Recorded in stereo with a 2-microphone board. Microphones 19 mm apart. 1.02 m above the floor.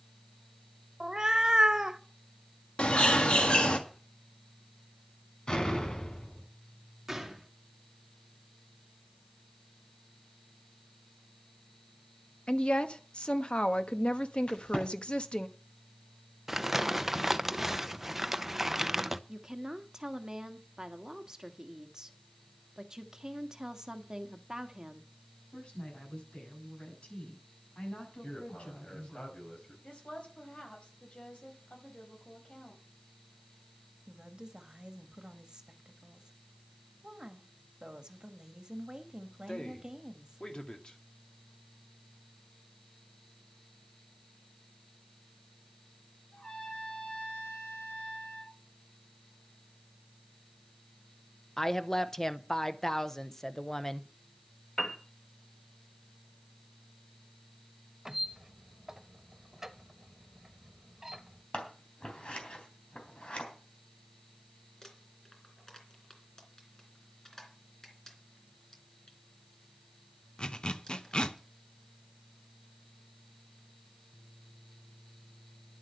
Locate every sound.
1.0 s a cat meowing: 35° right (ahead or behind), 0.6 m
2.8 s a bird: 75° left (ahead or behind), 1.7 m
5.5 s an explosion: 45° left (ahead or behind), 3 m
7.1 s a gunshot: 15° right (ahead or behind), 2.5 m
12.5 s a woman speaking: 65° left (ahead or behind), 1.1 m
14.5 s a crack: 75° left (ahead or behind), 9 m
16.5 s crumpling: 15° right (ahead or behind), 0.6 m
19.3 s a woman speaking: 30° right (ahead or behind), 1.4 m
25.5 s a woman speaking: 80° left, 8.5 m
28.2 s a man speaking: 65° left (ahead or behind), 6.5 m
29.8 s a woman speaking: 85° left, 5.5 m
34.1 s a woman speaking: 45° right (ahead or behind), 1.6 m
39.5 s a man speaking: 50° left (ahead or behind), 2.5 m
46.3 s a trumpet: 60° left (ahead or behind), 8 m
51.6 s a woman speaking: 20° left (ahead or behind), 0.7 m
54.8 s a piano: 30° left (ahead or behind), 1.7 m
58.0 s a squeak: 20° right (ahead or behind), 0.8 m
61.5 s scissors: 65° left (ahead or behind), 3.5 m
64.8 s crumpling: 30° left (ahead or behind), 3 m
70.4 s a zipper: 50° left (ahead or behind), 0.7 m